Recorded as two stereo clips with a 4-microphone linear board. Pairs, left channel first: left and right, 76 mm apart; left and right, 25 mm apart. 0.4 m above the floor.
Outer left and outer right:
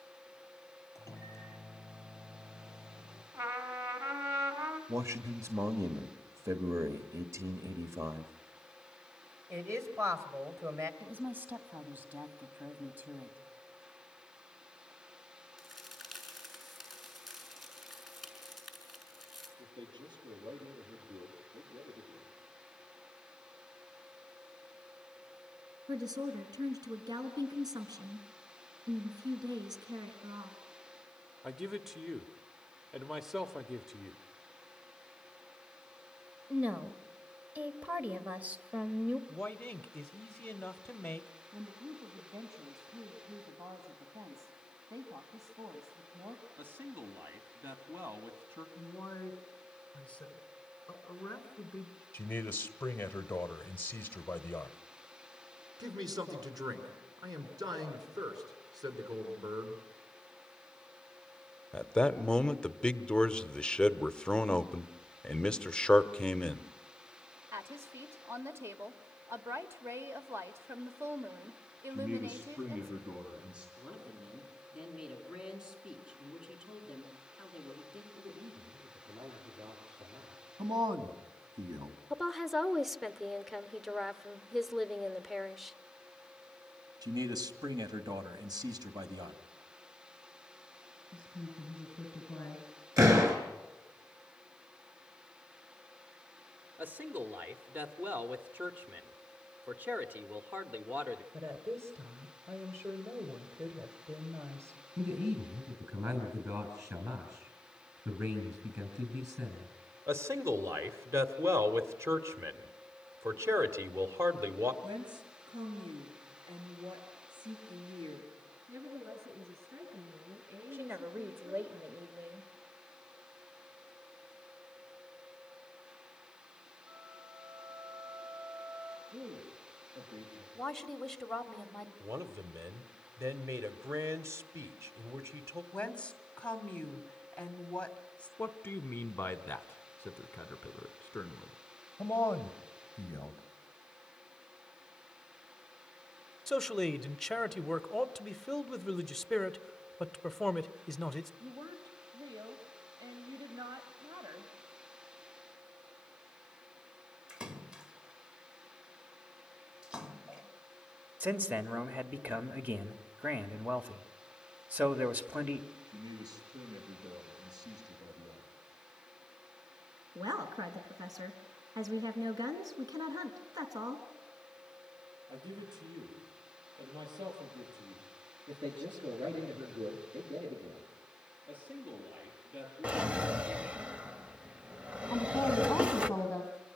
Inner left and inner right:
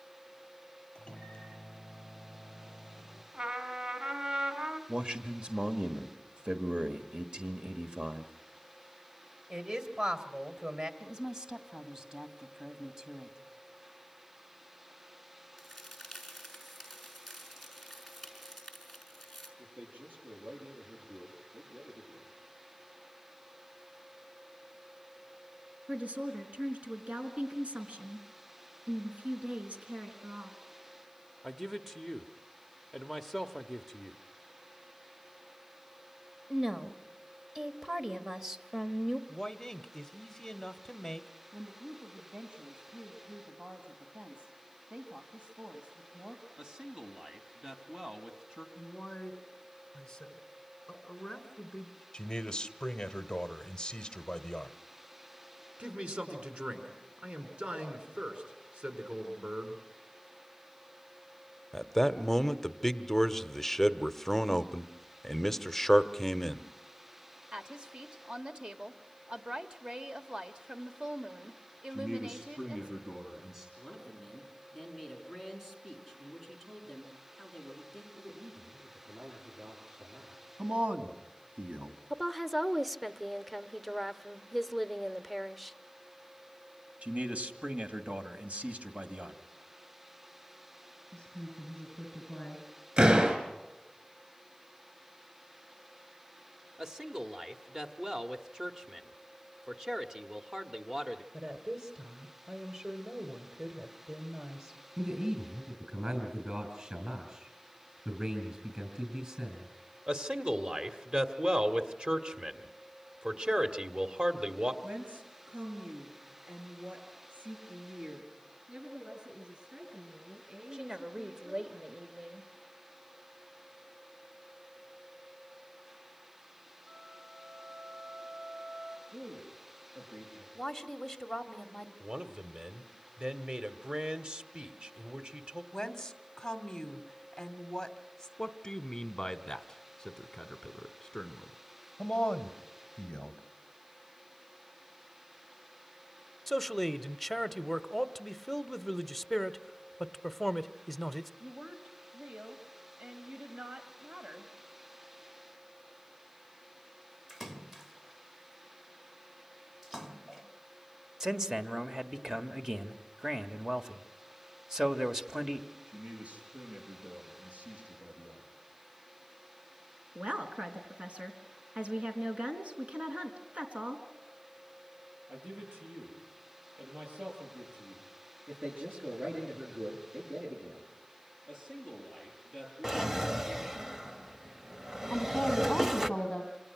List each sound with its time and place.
0.9 s a microwave: 40° left (ahead or behind), 7 m
3.3 s a trumpet: 40° right (ahead or behind), 2.5 m
4.9 s a man speaking: 40° right (ahead or behind), 1.5 m
9.5 s a man speaking: 35° right (ahead or behind), 2.5 m
11.0 s a woman speaking: 25° right (ahead or behind), 2.5 m
15.6 s a crack: centre (ahead or behind), 5.5 m
19.6 s a man speaking: 85° right, 8 m
25.9 s a woman speaking: 60° right (ahead or behind), 4 m
31.4 s a man speaking: 5° right (ahead or behind), 0.9 m
36.5 s a woman speaking: 20° right (ahead or behind), 1.5 m
39.3 s a man speaking: 10° left (ahead or behind), 0.9 m
41.5 s a woman speaking: 50° right (ahead or behind), 2.5 m
46.6 s a man speaking: 25° right (ahead or behind), 2.5 m
48.8 s a man speaking: 20° left (ahead or behind), 3.5 m
52.1 s a man speaking: 25° left (ahead or behind), 1.4 m
55.8 s a man speaking: 60° right (ahead or behind), 5 m
61.7 s a man speaking: 10° left (ahead or behind), 0.8 m
67.5 s a woman speaking: 35° right (ahead or behind), 1.7 m
71.9 s a man speaking: 15° right (ahead or behind), 3 m
73.8 s a man speaking: 10° right (ahead or behind), 5.5 m
78.2 s a man speaking: 80° right, 9.5 m
80.6 s a man speaking: 70° right (ahead or behind), 2.5 m
82.1 s a woman speaking: centre (ahead or behind), 0.8 m
87.0 s a man speaking: 65° right (ahead or behind), 2.5 m
91.1 s a woman speaking: 25° left (ahead or behind), 5 m
93.0 s a door slam: 45° right (ahead or behind), 4.5 m
96.8 s a man speaking: 25° right (ahead or behind), 1.3 m
101.3 s a woman speaking: 35° right (ahead or behind), 2.0 m
105.0 s a man speaking: 40° right (ahead or behind), 3.5 m
110.1 s a man speaking: 40° right (ahead or behind), 1.8 m
114.8 s a woman speaking: 80° right, 7.5 m
118.7 s a woman speaking: 40° right (ahead or behind), 7.5 m
120.7 s a woman speaking: 30° right (ahead or behind), 1.2 m
126.9 s a flute: 40° right (ahead or behind), 4.5 m
129.1 s a man speaking: 70° right (ahead or behind), 6.5 m
130.6 s a woman speaking: 5° left (ahead or behind), 2 m
132.0 s a man speaking: 40° right (ahead or behind), 1.5 m
135.7 s a woman speaking: 15° left (ahead or behind), 1.9 m
138.4 s a man speaking: 25° left (ahead or behind), 1.1 m
142.0 s a man speaking: 30° left (ahead or behind), 2 m
146.5 s a man speaking: 5° left (ahead or behind), 0.8 m
151.4 s a woman speaking: 60° right (ahead or behind), 2.5 m
157.3 s a splash: 10° right (ahead or behind), 1.8 m
161.2 s a man speaking: 20° right (ahead or behind), 1.7 m
165.9 s a man speaking: 60° right (ahead or behind), 6.5 m
170.2 s a woman speaking: 55° right (ahead or behind), 3.5 m
175.3 s a man speaking: 70° right (ahead or behind), 9 m
178.5 s a man speaking: 80° right, 6.5 m
181.5 s a man speaking: 20° right (ahead or behind), 8.5 m
182.8 s a drawer: 15° right (ahead or behind), 0.9 m
185.1 s a woman speaking: 30° left (ahead or behind), 3.5 m